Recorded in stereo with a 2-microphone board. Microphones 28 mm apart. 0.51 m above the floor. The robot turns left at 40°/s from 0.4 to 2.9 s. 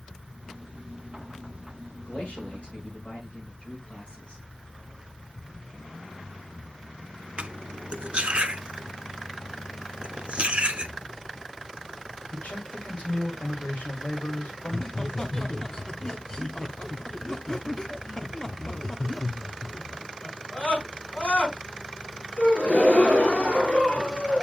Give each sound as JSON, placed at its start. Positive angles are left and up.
{"t": 2.1, "sound": "a man speaking", "azimuth_deg": 75, "distance_m": 5.0}
{"t": 7.4, "sound": "cutlery clinking", "side_deg": -45, "distance_m": 0.5}
{"t": 12.3, "sound": "a man speaking", "side_deg": 60, "distance_m": 3.0}
{"t": 14.6, "sound": "laughter", "side_deg": 20, "distance_m": 0.9}
{"t": 20.2, "sound": "a scream", "side_deg": 60, "distance_m": 5.0}
{"t": 22.4, "sound": "a gasp", "side_deg": 70, "distance_m": 2.5}